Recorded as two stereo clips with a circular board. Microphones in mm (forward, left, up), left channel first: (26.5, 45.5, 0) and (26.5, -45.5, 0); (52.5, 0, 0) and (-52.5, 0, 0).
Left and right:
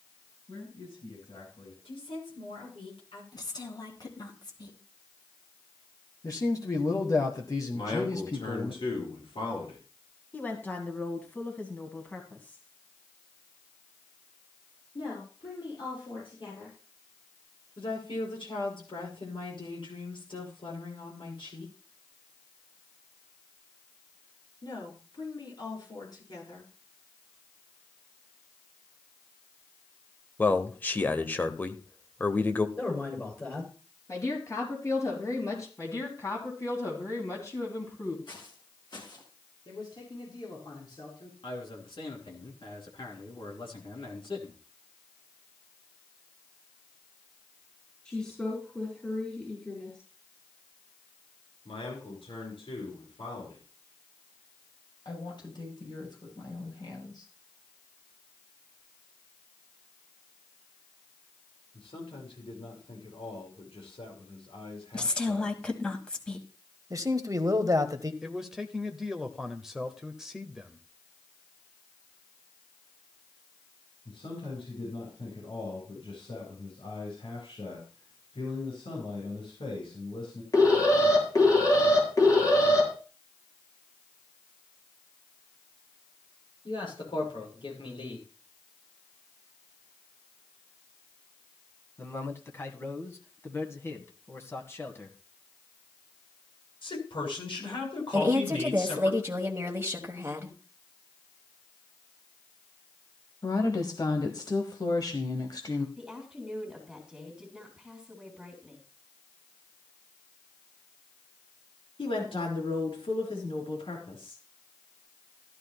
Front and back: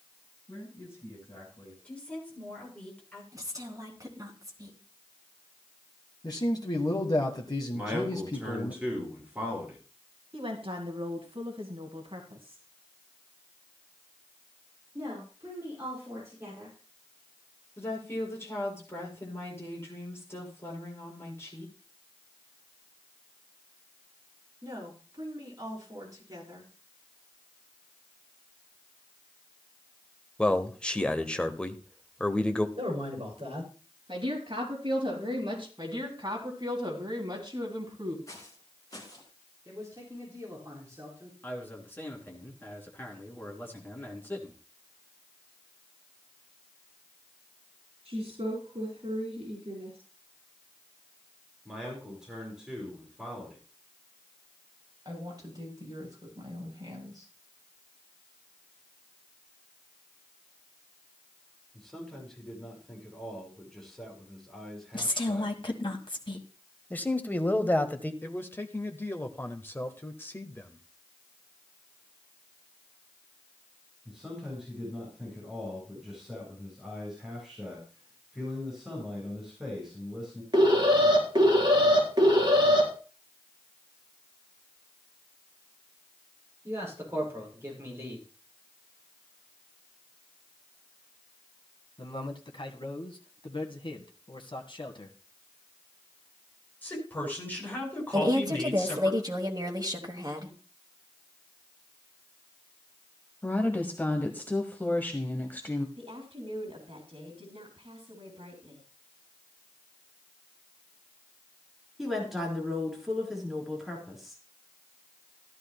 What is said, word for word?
Where is he exactly? Two cents more a week, and still I could not speak. There seems to be little doubt that these ingenious people... My uncle turned to and followed it. He went down the road full of his noble purpose. No, bring me all four together. Did I feel the child's breath in my daydream still fluttering on my cheek? No, bring me all four together. Well, she added sharply, are we to go... Never mind about that. My dear Copperfield, how very much... My dear Copperfield, how very much you have improved. It was taking a deal upon himself to... I was of the same opinion, as apparently were Lessingham and Sidney. She spoke with hurried eagerness. My uncle turned to and followed it. I want to dig the earth with my own hands. And sometimes he did not think at all, but just sat with his eyes half Still shut. I could not speak. There seems to be little doubt that the... It was taking a deal upon himself to exceed them. And sometimes he did not think at all, but just sat with his eyes half shut, feeling the sunlight on his face and listening. You asked the corporal to give me leave. The moment the kite rose, the birds hid or sought shelter. Sick persons should have their coffee. In answer to this, separate. Lady Julia merely shook her head. Herodotus found it still flourishing in extreme... The afternoon of that day did not pass away brightly. He went down the road full of his noble purpose.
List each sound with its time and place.
0.5 s a man speaking: 65° left, 8.5 m
1.9 s a woman speaking: 75° left, 7 m
3.3 s a woman speaking: 125° left, 3 m
6.2 s a man speaking: 45° left, 1.7 m
7.7 s a man speaking: 105° left, 5 m
10.3 s a woman speaking: 160° left, 2.0 m
14.9 s a woman speaking: 115° left, 7 m
17.8 s a woman speaking: 65° left, 6.5 m
24.6 s a woman speaking: 130° left, 4.5 m
30.4 s a man speaking: 60° left, 0.9 m
32.8 s a man speaking: 155° left, 6.5 m
34.1 s a woman speaking: 145° left, 4.5 m
35.8 s a woman speaking: 140° left, 3 m
38.3 s footsteps: 60° left, 6 m; by 39.3 s 50° left, 4.5 m
39.6 s a man speaking: 125° left, 4 m
41.4 s a man speaking: 70° left, 3.5 m
48.0 s a woman speaking: 165° left, 5 m
51.6 s a man speaking: 95° left, 5 m
55.0 s a woman speaking: 130° left, 8.5 m
61.7 s a man speaking: 85° left, 6 m
64.9 s a woman speaking: 15° left, 2.0 m
66.9 s a man speaking: 65° right, 1.1 m
68.2 s a man speaking: 15° right, 0.9 m
74.0 s a man speaking: 95° left, 6.5 m
80.5 s an alarm: 135° left, 4.5 m
86.7 s a man speaking: 115° left, 7 m
92.0 s a man speaking: 30° left, 1.9 m
96.8 s a man speaking: 75° left, 5.5 m
98.1 s a woman speaking: 145° right, 1.4 m
103.4 s a woman speaking: 65° left, 1.3 m
106.0 s a woman speaking: straight behind, 3 m
112.0 s a woman speaking: 90° left, 4.5 m